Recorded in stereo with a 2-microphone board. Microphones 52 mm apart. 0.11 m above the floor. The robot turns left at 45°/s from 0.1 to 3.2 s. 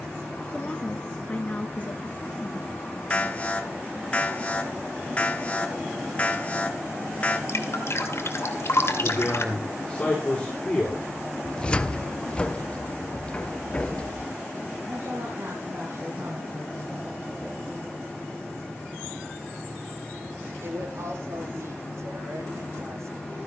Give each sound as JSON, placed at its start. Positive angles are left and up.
{"t": 0.4, "sound": "a woman speaking", "side_deg": 15, "distance_m": 1.2}
{"t": 3.1, "sound": "an alarm", "side_deg": 25, "distance_m": 2.0}
{"t": 7.5, "sound": "dripping", "side_deg": 55, "distance_m": 2.0}
{"t": 9.0, "sound": "a man speaking", "side_deg": 20, "distance_m": 8.5}
{"t": 11.4, "sound": "a cupboard door", "side_deg": 20, "distance_m": 0.7}
{"t": 14.9, "sound": "a woman speaking", "side_deg": -55, "distance_m": 5.0}
{"t": 20.6, "sound": "a woman speaking", "side_deg": -60, "distance_m": 5.5}